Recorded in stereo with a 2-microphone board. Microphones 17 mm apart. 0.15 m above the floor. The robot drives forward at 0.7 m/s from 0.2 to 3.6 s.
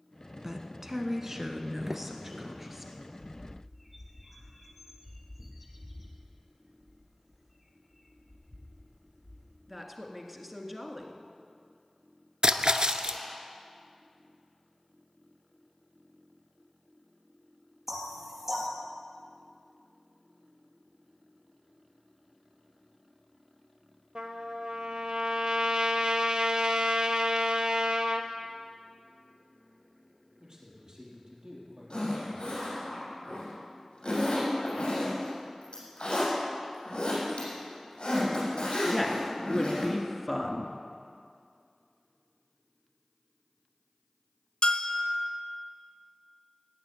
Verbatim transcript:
But Terry showed no such consciousness. That's what makes it so jolly. Would be fun.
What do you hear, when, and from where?
0.4 s a woman speaking: 20° right (ahead or behind), 1.1 m; by 2.9 s 10° right (ahead or behind), 2 m
1.9 s a sliding door: 25° right (ahead or behind), 0.8 m; by 2.6 s 15° right (ahead or behind), 1.3 m
3.2 s a bird: 10° right (ahead or behind), 2.5 m
9.7 s a woman speaking: 10° right (ahead or behind), 1.8 m
12.4 s a splash: 65° right (ahead or behind), 0.6 m
17.9 s knocking: 20° right (ahead or behind), 2.5 m
24.1 s a trumpet: 70° right (ahead or behind), 1.1 m
30.4 s a man speaking: 45° right (ahead or behind), 4.5 m
31.9 s a zipper: 65° left (ahead or behind), 6.5 m
38.9 s a woman speaking: 5° left (ahead or behind), 1.7 m
44.6 s a bell: 70° left (ahead or behind), 1.1 m